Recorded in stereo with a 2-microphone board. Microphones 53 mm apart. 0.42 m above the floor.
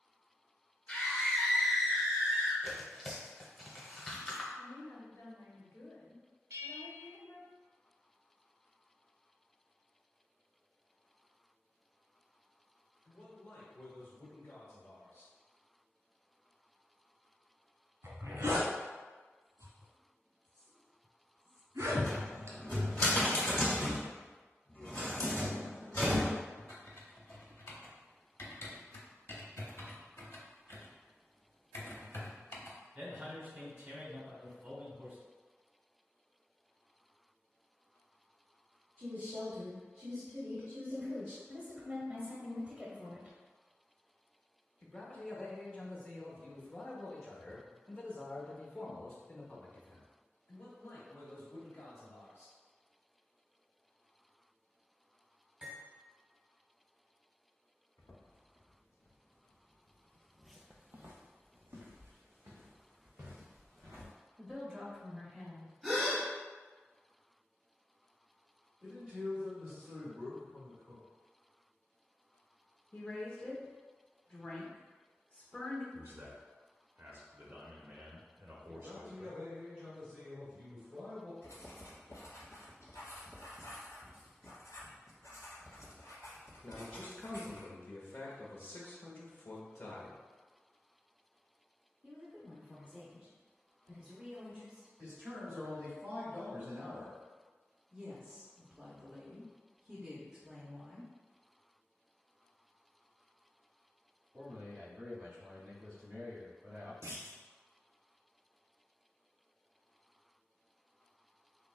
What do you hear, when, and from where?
0.9 s a scream: 20° left (ahead or behind), 1.2 m; by 2.5 s 20° right (ahead or behind), 1.4 m
2.6 s tearing paper: 10° left (ahead or behind), 1.2 m
4.6 s a woman speaking: 60° left (ahead or behind), 1.3 m
6.5 s a bell: 65° right (ahead or behind), 0.6 m
13.1 s a man speaking: 45° left (ahead or behind), 1.6 m
18.0 s a zipper: 75° right (ahead or behind), 1.0 m
22.1 s a cupboard door: 40° left (ahead or behind), 2.0 m
26.6 s typing on a keyboard: 55° left (ahead or behind), 0.9 m
33.0 s a man speaking: 35° right (ahead or behind), 1.2 m
39.0 s a woman speaking: 35° right (ahead or behind), 1.3 m
41.5 s a woman speaking: 25° right (ahead or behind), 1.0 m
44.8 s a man speaking: 30° left (ahead or behind), 0.9 m
50.5 s a man speaking: 50° left (ahead or behind), 1.9 m
55.6 s cutlery clinking: 20° right (ahead or behind), 1.6 m
58.0 s footsteps: 70° left (ahead or behind), 1.8 m; by 64.2 s 60° right (ahead or behind), 3 m
64.4 s a woman speaking: 15° right (ahead or behind), 1.3 m
65.8 s a gasp: 15° right (ahead or behind), 1.7 m
68.8 s a man speaking: 35° right (ahead or behind), 1.9 m
72.9 s a woman speaking: 25° left (ahead or behind), 0.9 m
75.9 s a man speaking: 50° right (ahead or behind), 1.1 m
78.7 s a man speaking: 35° right (ahead or behind), 1.7 m
81.4 s writing: 85° left, 1.7 m
86.6 s a man speaking: 40° left (ahead or behind), 1.0 m
92.0 s a woman speaking: 20° right (ahead or behind), 1.0 m
95.0 s a man speaking: 35° right (ahead or behind), 1.9 m
97.9 s a woman speaking: 10° right (ahead or behind), 0.8 m
104.3 s a man speaking: 40° right (ahead or behind), 2 m
107.0 s a clunk: 75° right (ahead or behind), 0.9 m